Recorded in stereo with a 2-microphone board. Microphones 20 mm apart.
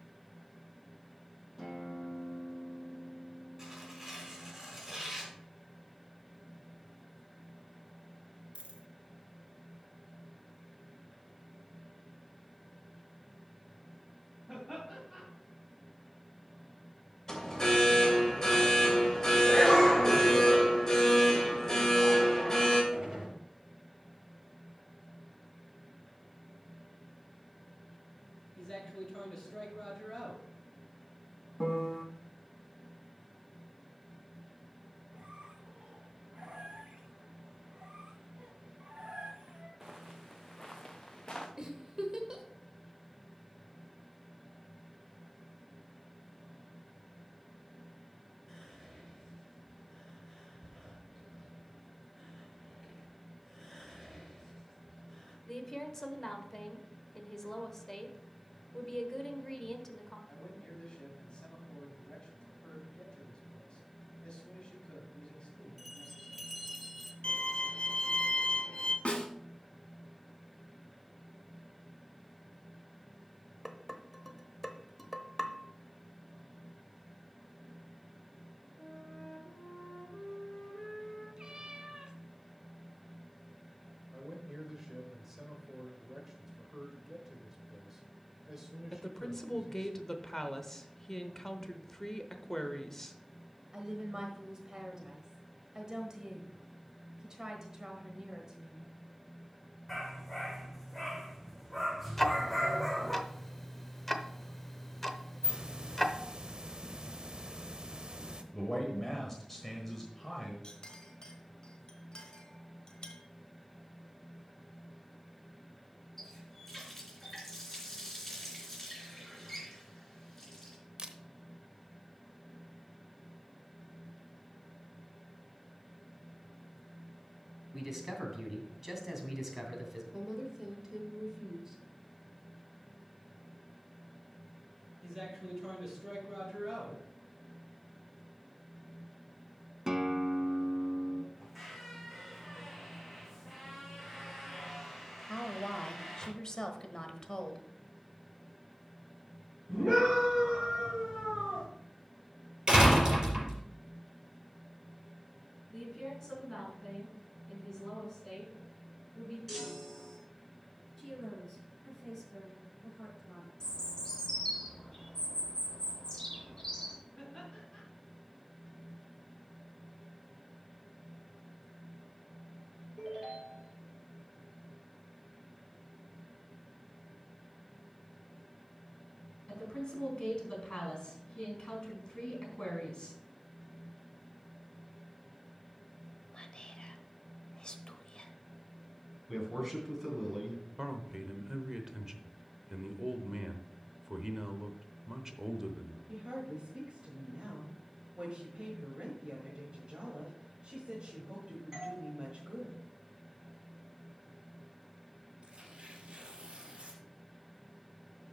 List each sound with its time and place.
1.6 s a guitar: centre (ahead or behind), 5.5 m
3.6 s tearing paper: 15° right (ahead or behind), 4 m
8.6 s a dropped coin: 70° right (ahead or behind), 1.2 m
14.5 s laughter: 15° right (ahead or behind), 3 m
17.3 s an alarm: 25° left (ahead or behind), 2.5 m
22.9 s a gunshot: 40° right (ahead or behind), 5 m
28.6 s a man speaking: 20° left (ahead or behind), 6 m
31.6 s a piano: 10° left (ahead or behind), 0.9 m
35.1 s a squeak: 60° right (ahead or behind), 1.8 m
39.8 s footsteps: 20° right (ahead or behind), 1.6 m; by 41.5 s 35° left (ahead or behind), 2 m
41.6 s a giggle: 35° right (ahead or behind), 1.5 m
48.5 s whispering: 5° right (ahead or behind), 1.3 m
55.5 s a woman speaking: 20° left (ahead or behind), 1.3 m
60.3 s a man speaking: 50° left (ahead or behind), 3 m
65.8 s a bell: centre (ahead or behind), 0.9 m
67.2 s a violin: 75° left (ahead or behind), 1.0 m
69.0 s a snare drum: 75° left (ahead or behind), 2.0 m
73.7 s dishes clattering: 5° left (ahead or behind), 0.8 m
78.8 s a flute: 25° left (ahead or behind), 4.5 m
81.4 s a cat meowing: 40° right (ahead or behind), 1.1 m
84.1 s a man speaking: 15° right (ahead or behind), 1.2 m
88.9 s a woman speaking: 15° left (ahead or behind), 0.9 m
93.7 s a woman speaking: 35° right (ahead or behind), 1.3 m
99.9 s a dog barking: 5° right (ahead or behind), 5.5 m
102.2 s ticking: 10° left (ahead or behind), 0.8 m
105.4 s a hiss: 50° right (ahead or behind), 0.8 m
108.5 s a man speaking: 15° left (ahead or behind), 1.3 m
110.6 s a clink: 40° left (ahead or behind), 1.4 m
116.2 s a running tap: 10° left (ahead or behind), 3.5 m
121.0 s a camera shutter: 45° right (ahead or behind), 0.8 m
127.7 s a man speaking: 15° right (ahead or behind), 2.5 m
130.1 s a woman speaking: 25° right (ahead or behind), 1.2 m
135.0 s a man speaking: 25° right (ahead or behind), 4.5 m
139.9 s a guitar: 25° right (ahead or behind), 0.6 m
141.3 s a squeak: centre (ahead or behind), 2.5 m
145.3 s a woman speaking: 35° left (ahead or behind), 1.2 m
149.7 s a scream: 5° right (ahead or behind), 2.5 m
152.7 s a door slam: 40° right (ahead or behind), 5.5 m
155.7 s a woman speaking: 20° left (ahead or behind), 3.5 m
159.5 s a chime: 10° left (ahead or behind), 4 m
161.0 s a woman speaking: 15° left (ahead or behind), 5 m
163.6 s a bird: 30° left (ahead or behind), 6 m
167.2 s laughter: 15° left (ahead or behind), 4.5 m
173.0 s a ringtone: 5° right (ahead or behind), 5 m
179.5 s a woman speaking: 45° left (ahead or behind), 4.5 m
186.3 s whispering: 45° left (ahead or behind), 1.1 m
189.3 s a man speaking: centre (ahead or behind), 3 m
190.8 s a man speaking: 25° right (ahead or behind), 0.8 m
196.1 s a woman speaking: 50° right (ahead or behind), 1.6 m
201.7 s a doorbell: 30° right (ahead or behind), 4 m
205.4 s tearing paper: 60° right (ahead or behind), 3 m